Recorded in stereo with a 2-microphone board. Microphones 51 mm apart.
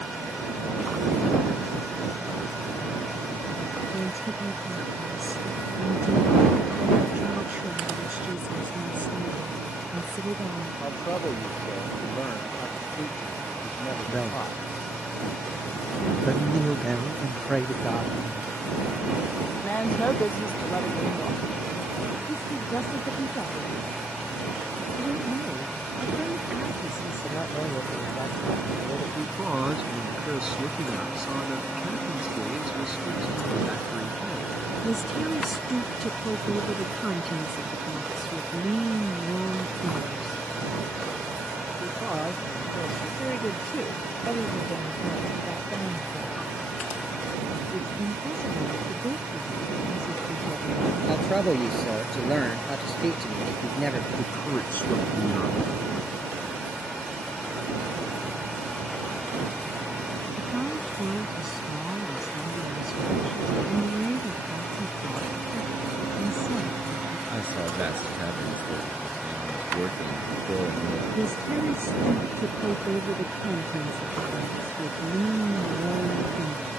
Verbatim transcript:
I'll trouble you to learn how to speak. It's never been taught. But kneel down and pray to God. Man's no business to let it go on. He speaks just as the confessor. I don't know. I don't practice not knowing what they're about to do. We paused and Chris, looking out, saw that Captain's gaze was fixed on the factory head. Miss Terry stooped to poke over the contents of the box with lean, warm fingers. We paused, and Chris was very good too. Others had done as much as that down for. It's impossible to go through this, Missus Bishop. I'll trouble you, sir, to learn how to speak to me if you've never... The courage struck me on. The college world was small and slender and structured, and the way that Patsy thought and said. I saw vast cabins that working before and Miss Terry stooped to poke over the contents of the box with lean, warm fingers.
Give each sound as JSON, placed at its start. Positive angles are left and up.
{"t": 3.9, "sound": "a woman speaking", "side_deg": -35}
{"t": 10.8, "sound": "a man speaking", "side_deg": 50}
{"t": 14.1, "sound": "a man speaking", "side_deg": 15}
{"t": 19.6, "sound": "a woman speaking", "side_deg": 35}
{"t": 22.3, "sound": "a woman speaking", "side_deg": 65}
{"t": 24.9, "sound": "a woman speaking", "side_deg": -20}
{"t": 27.2, "sound": "a man speaking", "side_deg": 40}
{"t": 29.1, "sound": "a man speaking", "side_deg": -20}
{"t": 34.8, "sound": "a woman speaking", "side_deg": -5}
{"t": 41.8, "sound": "a man speaking", "side_deg": 5}
{"t": 43.2, "sound": "a woman speaking", "side_deg": 25}
{"t": 47.7, "sound": "a woman speaking", "side_deg": -80}
{"t": 51.1, "sound": "a man speaking", "side_deg": 5}
{"t": 54.2, "sound": "a man speaking", "side_deg": 45}
{"t": 60.4, "sound": "a woman speaking", "side_deg": -10}
{"t": 67.3, "sound": "a man speaking", "side_deg": -30}
{"t": 71.2, "sound": "a woman speaking", "side_deg": -50}